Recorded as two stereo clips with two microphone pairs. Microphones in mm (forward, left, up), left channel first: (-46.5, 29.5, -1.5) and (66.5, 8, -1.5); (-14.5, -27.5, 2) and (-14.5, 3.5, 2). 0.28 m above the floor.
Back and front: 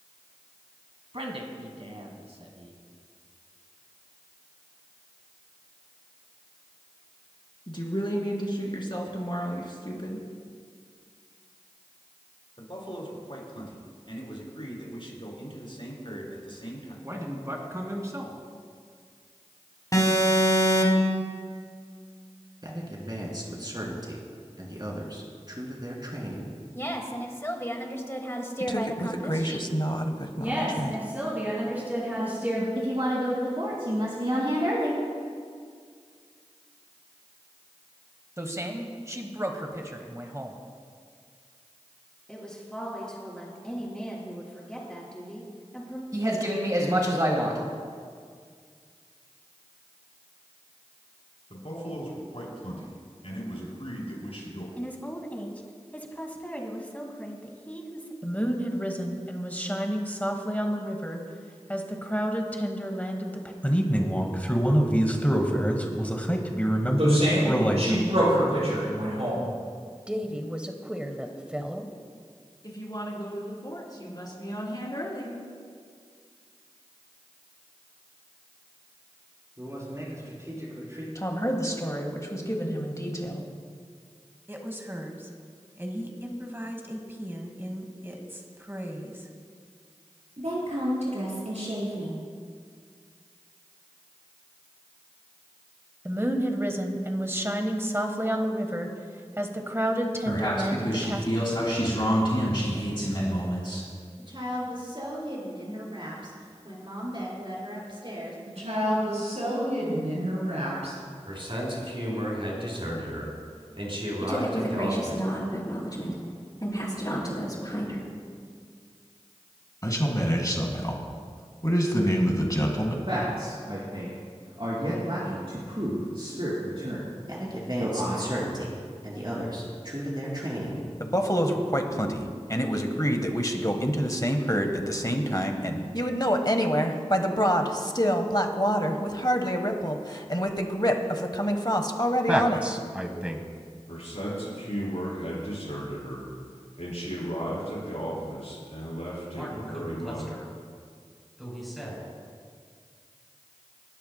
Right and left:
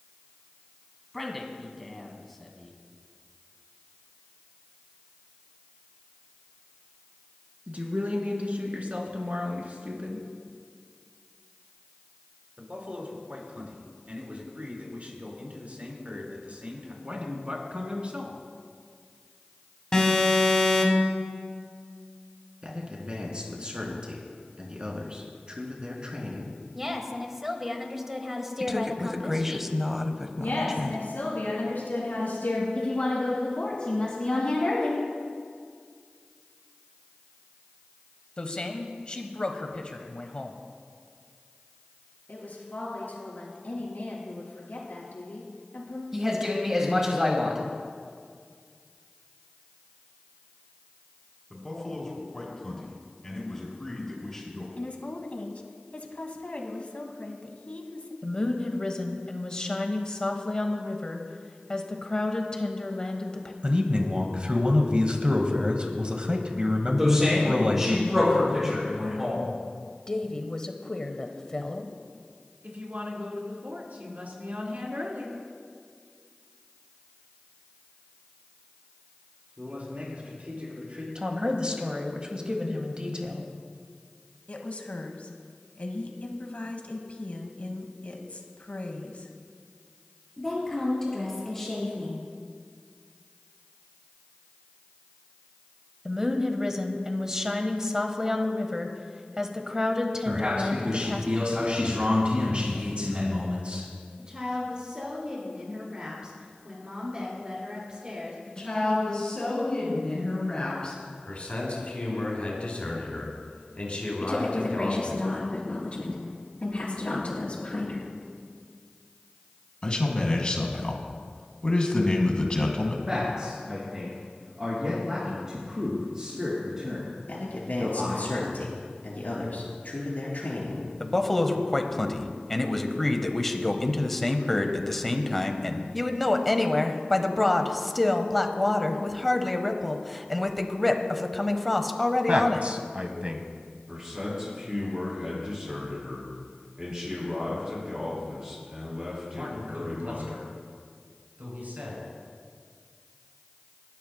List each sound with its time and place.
1.1 s a man speaking: 5° right, 1.9 m
7.7 s a woman speaking: 125° left, 3 m
12.6 s a man speaking: 130° left, 4 m
17.0 s a man speaking: 50° left, 2.5 m
19.9 s an alarm: 145° right, 2.5 m
22.6 s a man speaking: 40° left, 2.5 m
26.8 s a woman speaking: 150° left, 1.4 m
28.6 s a woman speaking: 165° left, 1.1 m
30.4 s a woman speaking: 85° right, 4.5 m
32.8 s a woman speaking: 45° right, 2 m
38.4 s a man speaking: 55° right, 1.1 m
42.3 s a woman speaking: 105° right, 4.5 m
46.1 s a man speaking: 25° left, 1.8 m
51.5 s a man speaking: 160° right, 6 m
54.8 s a woman speaking: 115° right, 1.8 m
58.2 s a woman speaking: 125° right, 1.4 m
63.6 s a man speaking: 100° left, 1.4 m
67.0 s a man speaking: 15° left, 7 m
70.1 s a woman speaking: 75° right, 1.0 m
72.6 s a woman speaking: 120° left, 3.5 m
79.6 s a man speaking: 50° left, 5.5 m
81.2 s a woman speaking: 125° left, 1.7 m
84.5 s a woman speaking: 75° right, 1.6 m
90.4 s a woman speaking: 10° right, 4.5 m
96.0 s a woman speaking: 40° left, 1.1 m
100.2 s a man speaking: 135° left, 2.5 m
104.2 s a woman speaking: 30° left, 5 m
108.5 s a woman speaking: 25° right, 6.5 m
111.3 s a man speaking: 45° right, 3.5 m
114.2 s a woman speaking: 135° right, 4 m
119.8 s a man speaking: 140° right, 2 m
123.1 s a man speaking: 25° left, 3.5 m
127.3 s a man speaking: 60° right, 4 m
131.0 s a man speaking: 165° right, 1.2 m
135.9 s a woman speaking: straight behind, 1.1 m
142.3 s a man speaking: 65° left, 1.4 m
143.9 s a man speaking: 155° left, 5 m
149.3 s a man speaking: 80° left, 6 m